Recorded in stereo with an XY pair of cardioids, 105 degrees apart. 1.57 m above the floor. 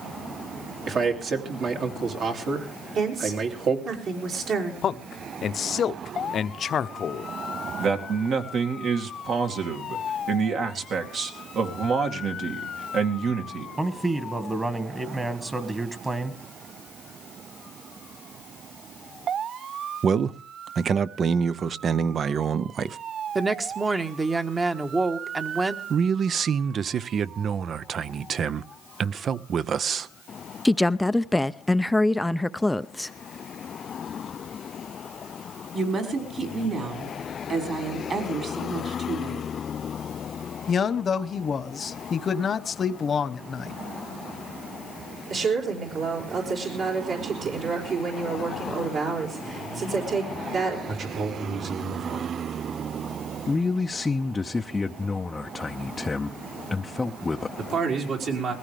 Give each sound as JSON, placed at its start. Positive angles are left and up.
{"t": 0.9, "sound": "a man speaking", "azimuth_deg": -55, "distance_m": 3.0}
{"t": 3.0, "sound": "a woman speaking", "azimuth_deg": -60, "distance_m": 5.5}
{"t": 4.8, "sound": "a man speaking", "azimuth_deg": 55, "distance_m": 0.8}
{"t": 7.8, "sound": "a man speaking", "azimuth_deg": -60, "distance_m": 2.5}
{"t": 13.8, "sound": "a man speaking", "azimuth_deg": -20, "distance_m": 1.8}
{"t": 20.0, "sound": "a man speaking", "azimuth_deg": -50, "distance_m": 0.8}
{"t": 23.4, "sound": "a woman speaking", "azimuth_deg": -25, "distance_m": 1.3}
{"t": 25.9, "sound": "a man speaking", "azimuth_deg": -50, "distance_m": 0.6}
{"t": 30.6, "sound": "a woman speaking", "azimuth_deg": 10, "distance_m": 0.5}
{"t": 35.7, "sound": "a woman speaking", "azimuth_deg": -45, "distance_m": 5.5}
{"t": 40.7, "sound": "a man speaking", "azimuth_deg": 45, "distance_m": 1.1}
{"t": 45.3, "sound": "a woman speaking", "azimuth_deg": -60, "distance_m": 4.5}
{"t": 50.9, "sound": "a man speaking", "azimuth_deg": -60, "distance_m": 5.0}
{"t": 53.5, "sound": "a man speaking", "azimuth_deg": 25, "distance_m": 0.6}
{"t": 57.6, "sound": "a man speaking", "azimuth_deg": -60, "distance_m": 4.5}